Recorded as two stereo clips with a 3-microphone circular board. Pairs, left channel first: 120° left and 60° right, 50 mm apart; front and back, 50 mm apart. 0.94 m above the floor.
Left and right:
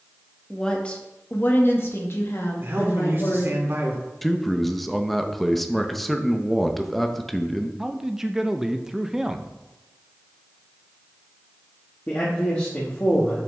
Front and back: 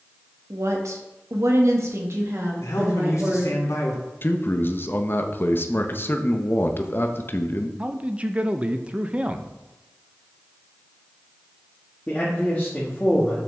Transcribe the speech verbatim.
what what an instinct you have for the right word. Stand by with two bruises on that place mark a certain want of aptitude in... How did you get a lead through him? The, the interesting forward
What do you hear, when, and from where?
0.5 s a woman speaking: 160° right, 1.4 m; by 3.6 s 125° left, 1.9 m
2.6 s a man speaking: 15° right, 2 m
4.2 s a man speaking: 35° left, 0.7 m
7.8 s a man speaking: 130° right, 0.5 m
12.1 s a man speaking: 65° left, 1.3 m